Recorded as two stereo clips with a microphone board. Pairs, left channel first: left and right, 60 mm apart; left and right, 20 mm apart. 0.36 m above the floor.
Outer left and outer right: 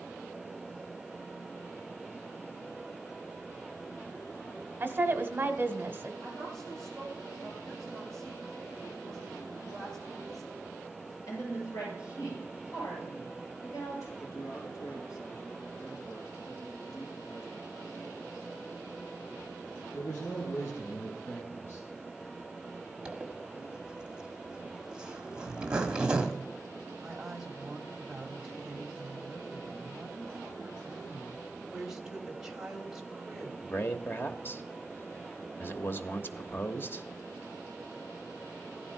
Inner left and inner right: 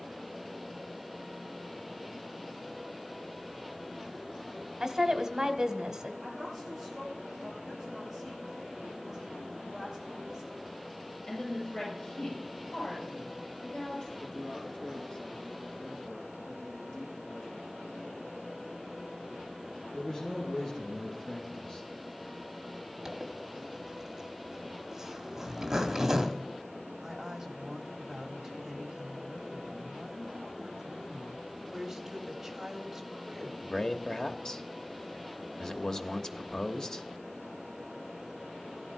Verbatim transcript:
I said it was my business. I'm not so slow. That's not a secret. And then the thread key, hard. Now, there was no wisdom in the frankness. My eyes wandered about until they became where stood a child's crib. Gray, perhaps, as it was once proposed.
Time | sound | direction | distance
4.8 | a woman speaking | 30° right (ahead or behind) | 1.5 m
6.2 | a woman speaking | 10° left (ahead or behind) | 9.5 m
11.3 | a woman speaking | 60° left (ahead or behind) | 7.5 m
14.2 | a man speaking | 60° left (ahead or behind) | 5 m
19.9 | a man speaking | 40° left (ahead or behind) | 4.5 m
23.1 | a zipper | 15° right (ahead or behind) | 1.3 m
27.0 | a woman speaking | 10° right (ahead or behind) | 2 m
33.6 | a man speaking | 40° left (ahead or behind) | 1.1 m